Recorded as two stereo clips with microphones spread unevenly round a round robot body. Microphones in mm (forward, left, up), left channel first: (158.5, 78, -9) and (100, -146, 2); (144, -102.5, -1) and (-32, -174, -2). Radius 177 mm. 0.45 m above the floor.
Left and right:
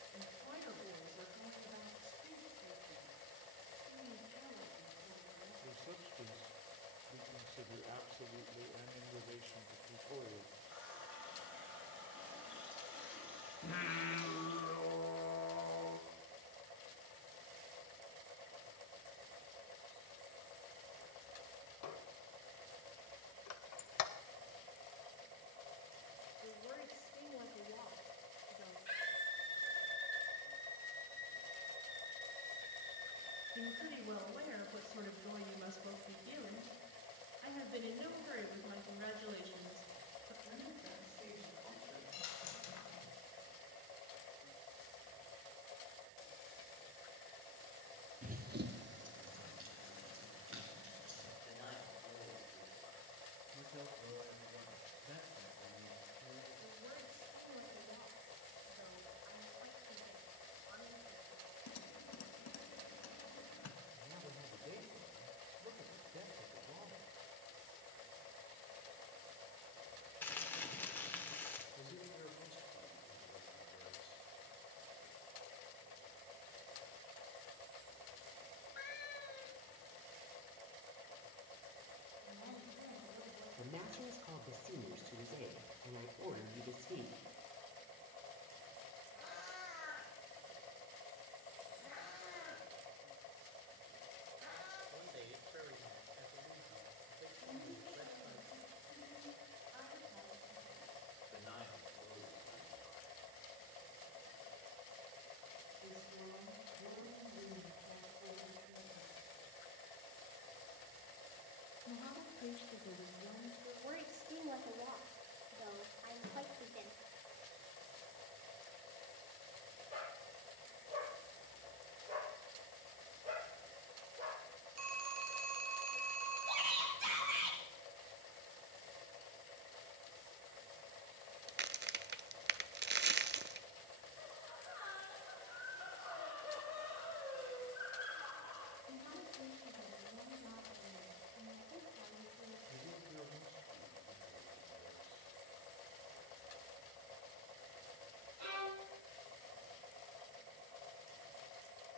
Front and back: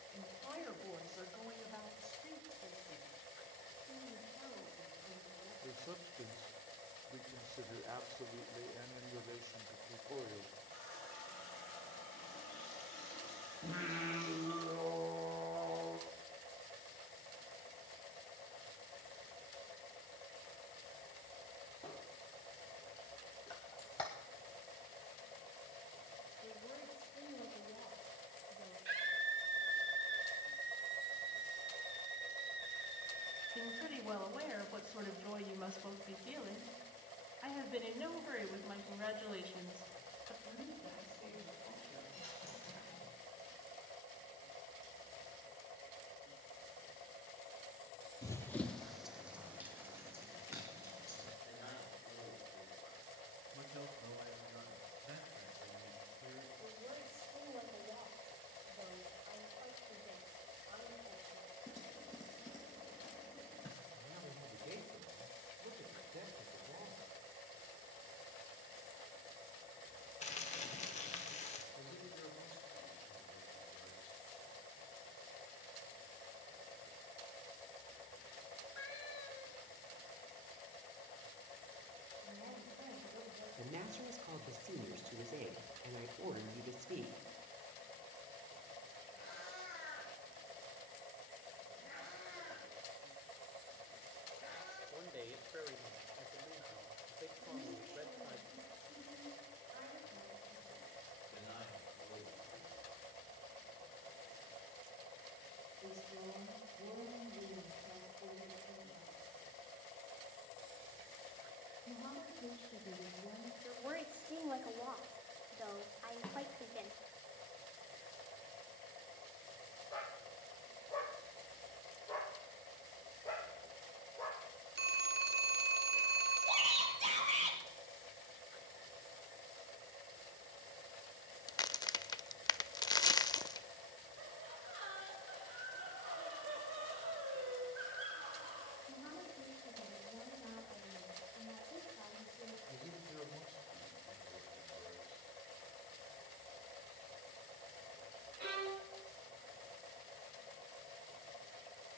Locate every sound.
0.1 s a woman speaking: 80° right, 2 m; by 5.5 s 60° right, 7.5 m
5.6 s a man speaking: 110° right, 0.8 m
10.7 s a running tap: 20° right, 7.5 m
13.6 s singing: 125° left, 0.9 m
21.8 s a squeak: 100° left, 0.6 m
26.4 s a woman speaking: 85° left, 1.2 m
28.9 s a scream: 165° right, 4 m
33.5 s a woman speaking: 75° right, 3 m
40.4 s a woman speaking: 20° right, 8.5 m
42.1 s a dropped coin: 95° left, 0.8 m
48.2 s running footsteps: 50° right, 0.8 m; by 51.3 s 85° right, 3 m
51.4 s a man speaking: 10° right, 10 m
53.5 s a man speaking: 170° right, 2 m
56.6 s a woman speaking: 100° right, 2.5 m
61.7 s typing on a keyboard: 100° left, 1.1 m
63.9 s a man speaking: 165° right, 1.5 m
70.2 s crumpling: straight ahead, 1.5 m
71.8 s a man speaking: 10° left, 4 m
78.7 s a cat meowing: 30° left, 2 m
82.2 s a woman speaking: 125° right, 3.5 m
83.6 s a woman speaking: 160° right, 1.2 m
89.2 s a cat meowing: 15° right, 8 m
94.9 s a man speaking: 80° right, 1.5 m
97.4 s a woman speaking: 125° right, 8.5 m
101.3 s a man speaking: 20° right, 6.5 m
105.8 s a woman speaking: 110° right, 7.5 m
111.9 s a woman speaking: 85° left, 1.3 m
113.6 s a woman speaking: 85° right, 1.3 m
116.2 s a snare drum: 60° right, 1.9 m
119.9 s a dog barking: 45° right, 6.5 m
124.8 s a phone ringing: 130° right, 0.9 m
126.5 s a shout: 105° right, 5 m
131.5 s a crack: 50° right, 0.5 m
134.2 s laughter: 170° left, 4.5 m
138.9 s a woman speaking: 55° right, 4 m
142.7 s a man speaking: 75° right, 2.5 m
148.4 s a violin: 125° right, 4 m